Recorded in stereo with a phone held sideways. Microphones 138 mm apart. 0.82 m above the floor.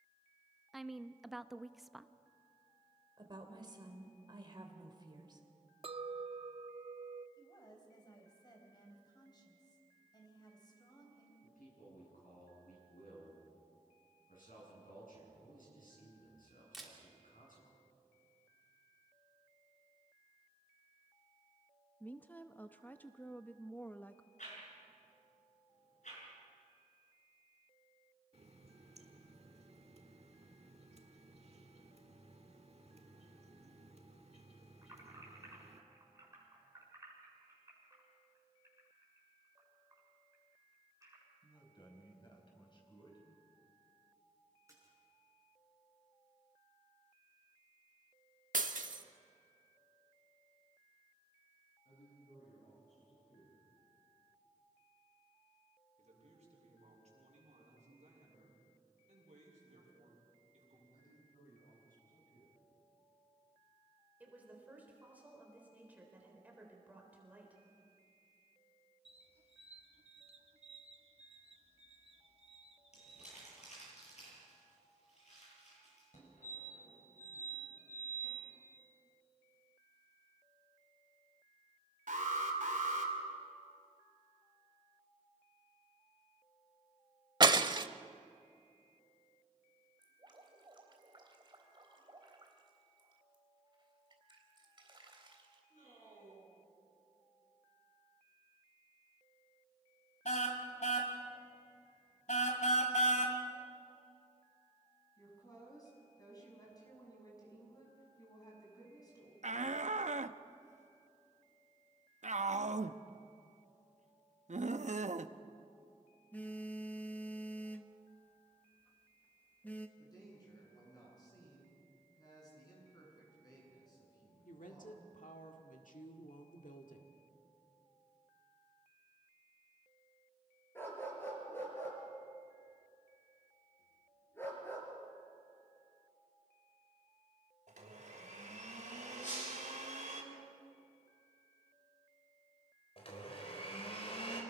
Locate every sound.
0.7 s a woman speaking: centre (ahead or behind), 0.5 m
3.2 s a woman speaking: 35° right (ahead or behind), 2.5 m
5.8 s a clink: 40° right (ahead or behind), 0.6 m
7.4 s a woman speaking: 30° left (ahead or behind), 4 m
11.4 s a man speaking: 85° left, 8.5 m
16.7 s a camera shutter: centre (ahead or behind), 2.5 m
22.0 s a woman speaking: 15° left (ahead or behind), 0.6 m
24.4 s a whoosh: 65° left (ahead or behind), 6.5 m
28.3 s a running tap: 50° right (ahead or behind), 1.4 m
34.8 s keys jangling: 25° right (ahead or behind), 7 m
41.4 s a man speaking: 35° left (ahead or behind), 5 m
44.7 s a splash: 20° right (ahead or behind), 6 m
48.5 s breaking glass: 80° right, 1.2 m
51.9 s a man speaking: 75° left (ahead or behind), 9.5 m
56.0 s a man speaking: 55° right (ahead or behind), 6.5 m
60.9 s a man speaking: 80° left, 7 m
64.2 s a woman speaking: 10° right (ahead or behind), 4 m
69.0 s a squeak: 45° right (ahead or behind), 1.3 m
72.9 s crumpling: 55° left (ahead or behind), 10 m
76.1 s a fire alarm: 60° left (ahead or behind), 6.5 m
82.1 s an alarm: 75° right (ahead or behind), 3 m
87.4 s breaking glass: 35° right (ahead or behind), 0.7 m
90.0 s dripping: 35° right (ahead or behind), 3.5 m
95.7 s a man speaking: 75° left (ahead or behind), 8.5 m
100.2 s a car horn: 65° left (ahead or behind), 2 m
105.2 s a woman speaking: 30° left (ahead or behind), 6.5 m
109.4 s a shout: 60° right (ahead or behind), 0.8 m
116.3 s a phone buzzing: 10° left (ahead or behind), 1.0 m
120.0 s a man speaking: 30° left (ahead or behind), 8 m
124.5 s a woman speaking: 75° left (ahead or behind), 1.7 m
130.8 s a dog barking: 15° left (ahead or behind), 4 m
137.7 s a blender: 65° right (ahead or behind), 3 m
139.2 s breaking glass: 60° left (ahead or behind), 9.5 m
143.0 s a blender: 45° left (ahead or behind), 3.5 m